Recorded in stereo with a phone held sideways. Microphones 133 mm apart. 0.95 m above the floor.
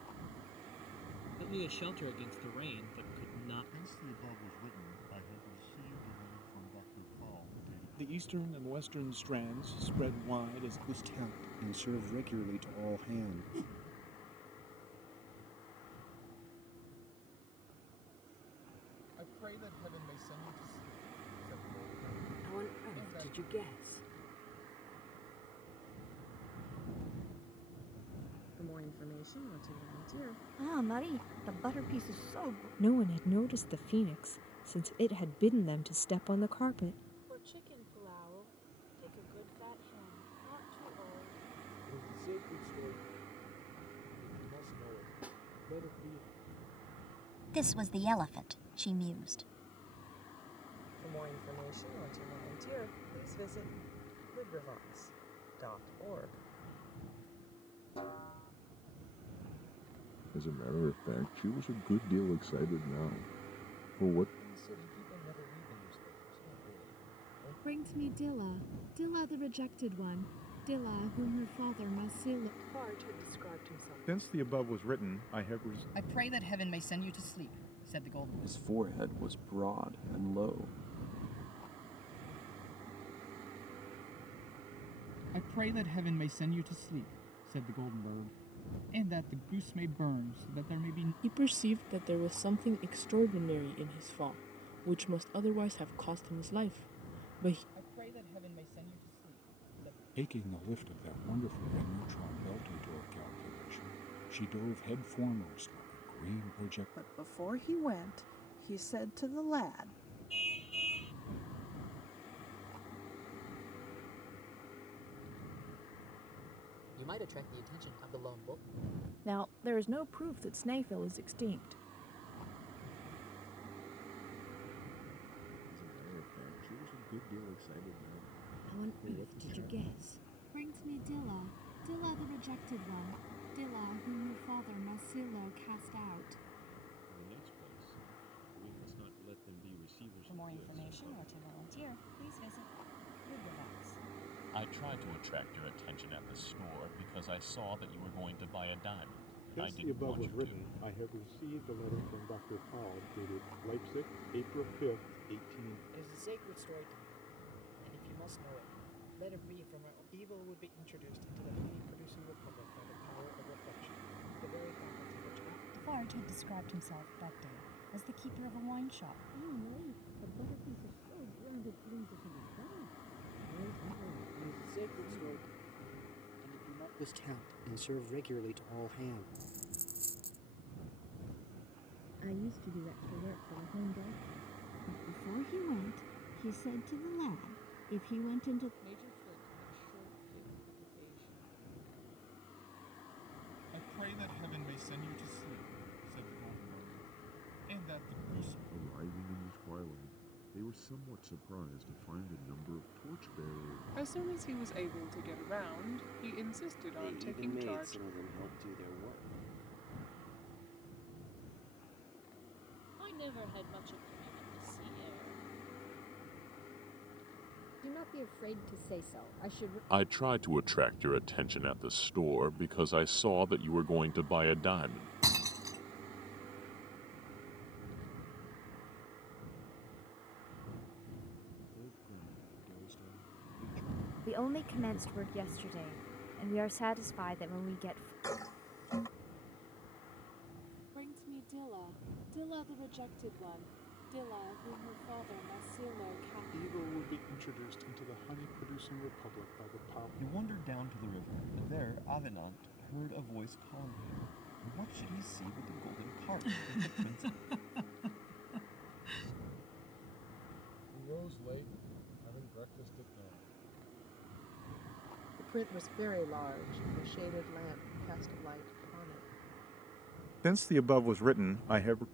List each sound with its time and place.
1.4 s a man speaking: 50° left (ahead or behind)
3.7 s a man speaking: 80° left
8.0 s a man speaking: 50° right (ahead or behind)
10.9 s a man speaking: 60° right (ahead or behind)
13.5 s a whoosh: 75° right (ahead or behind)
19.2 s a man speaking: 30° right (ahead or behind)
22.4 s a woman speaking: 15° left (ahead or behind)
28.6 s a woman speaking: 25° left (ahead or behind)
30.6 s a woman speaking: 10° right (ahead or behind)
32.8 s a woman speaking: 45° left (ahead or behind)
37.3 s a woman speaking: 40° right (ahead or behind)
41.9 s a man speaking: 80° right
45.2 s a snare drum: 10° right (ahead or behind)
47.5 s a woman speaking: 5° right (ahead or behind)
51.0 s a woman speaking: 25° left (ahead or behind)
58.0 s a snare drum: 45° left (ahead or behind)
60.3 s a man speaking: 45° left (ahead or behind)
64.4 s a man speaking: 35° left (ahead or behind)
67.7 s a woman speaking: 85° right
72.6 s a woman speaking: 10° right (ahead or behind)
74.1 s a man speaking: 10° left (ahead or behind)
76.0 s a man speaking: 85° left
78.4 s a man speaking: 40° right (ahead or behind)
85.3 s a man speaking: 70° right (ahead or behind)
91.2 s a woman speaking: 70° right (ahead or behind)
97.8 s a man speaking: 70° right (ahead or behind)
100.2 s a man speaking: 60° left (ahead or behind)
107.0 s a woman speaking: 25° left (ahead or behind)
110.3 s a car horn: 50° left (ahead or behind)
117.0 s a man speaking: 30° right (ahead or behind)
119.2 s a woman speaking: 15° right (ahead or behind)
125.7 s a man speaking: 75° right (ahead or behind)
128.7 s a woman speaking: 70° right (ahead or behind)
130.5 s a woman speaking: 85° right
137.1 s a man speaking: 50° right (ahead or behind)
140.2 s a woman speaking: 55° left (ahead or behind)
144.5 s a man speaking: 45° right (ahead or behind)
149.6 s a man speaking: 65° left (ahead or behind)
155.9 s a man speaking: 80° right
160.1 s a man speaking: 80° left
165.7 s a woman speaking: 60° right (ahead or behind)
169.3 s a woman speaking: 55° right (ahead or behind)
174.4 s a man speaking: 75° left (ahead or behind)
177.0 s a man speaking: 80° left
179.3 s a dropped coin: 45° right (ahead or behind)
182.2 s a woman speaking: 75° right (ahead or behind)
184.9 s a woman speaking: 60° left (ahead or behind)
188.8 s a woman speaking: 45° right (ahead or behind)
193.7 s a man speaking: 70° right (ahead or behind)
198.7 s a man speaking: 5° right (ahead or behind)
204.0 s a woman speaking: centre (ahead or behind)
207.0 s a man speaking: 75° right (ahead or behind)
213.0 s a woman speaking: 45° right (ahead or behind)
217.8 s a woman speaking: 35° left (ahead or behind)
219.9 s a man speaking: 35° right (ahead or behind)
225.2 s breaking glass: 25° right (ahead or behind)
231.8 s a man speaking: 70° left (ahead or behind)
234.3 s a woman speaking: 15° left (ahead or behind)
238.2 s a toilet flushing: 25° left (ahead or behind)
240.9 s a woman speaking: 50° right (ahead or behind)
246.5 s a man speaking: 50° left (ahead or behind)
250.2 s a man speaking: 80° left
256.3 s a giggle: 5° left (ahead or behind)
260.9 s a man speaking: 50° left (ahead or behind)
265.4 s a woman speaking: 35° right (ahead or behind)
270.4 s a man speaking: 20° right (ahead or behind)